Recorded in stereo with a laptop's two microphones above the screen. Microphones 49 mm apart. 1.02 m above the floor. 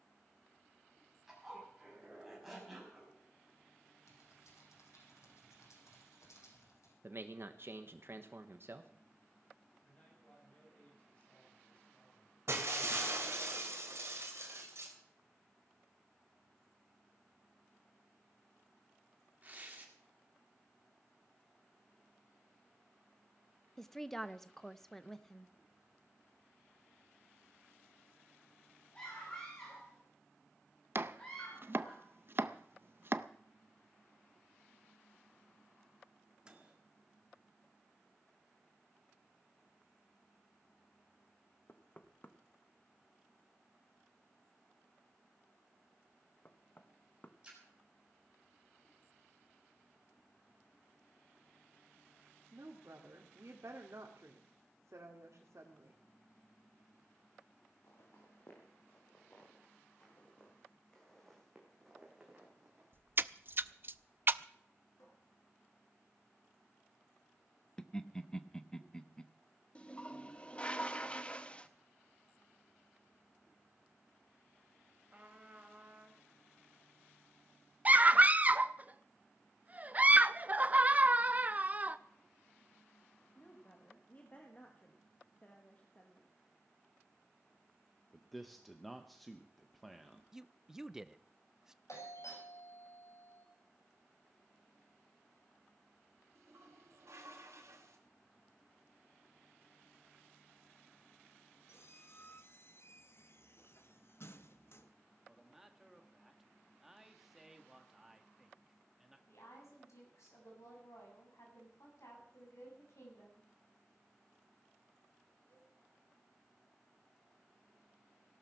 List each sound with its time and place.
1.3 s a zipper: 5° right (ahead or behind), 5.5 m
4.1 s typing on a keyboard: 75° left (ahead or behind), 8 m
7.0 s a man speaking: 50° right (ahead or behind), 1.1 m
9.8 s a man speaking: 30° left (ahead or behind), 7 m
12.5 s breaking glass: 60° right (ahead or behind), 2.5 m
19.4 s tearing paper: 30° right (ahead or behind), 2.5 m
23.8 s a woman speaking: 10° left (ahead or behind), 0.7 m
28.9 s a scream: 30° left (ahead or behind), 4 m
30.9 s chopping: 50° right (ahead or behind), 0.5 m
36.5 s a microwave: 20° right (ahead or behind), 1.6 m
41.7 s knocking: 35° left (ahead or behind), 0.8 m
47.4 s a splash: 20° right (ahead or behind), 4.5 m
52.5 s a woman speaking: 75° right (ahead or behind), 2 m
57.8 s footsteps: 60° left (ahead or behind), 6 m; by 62.8 s 25° right (ahead or behind), 4.5 m
62.9 s a splash: 50° right (ahead or behind), 0.5 m
65.0 s a cupboard door: 80° left, 4.5 m
67.8 s laughter: 15° left (ahead or behind), 0.7 m
69.8 s a toilet flushing: 25° left (ahead or behind), 0.7 m
75.1 s a trumpet: 25° right (ahead or behind), 2.5 m
77.8 s a scream: 30° right (ahead or behind), 0.7 m
83.3 s a woman speaking: 35° left (ahead or behind), 1.4 m
88.1 s a man speaking: 5° left (ahead or behind), 0.8 m
90.3 s a man speaking: 10° right (ahead or behind), 0.5 m
91.9 s a doorbell: 85° left, 6.5 m
96.3 s a toilet flushing: 70° right (ahead or behind), 2.5 m
101.7 s a squeak: 55° left (ahead or behind), 1.0 m
105.3 s a man speaking: 5° right (ahead or behind), 1.4 m
109.3 s a woman speaking: 75° left (ahead or behind), 7.5 m
115.5 s a cowbell: 45° left (ahead or behind), 9.5 m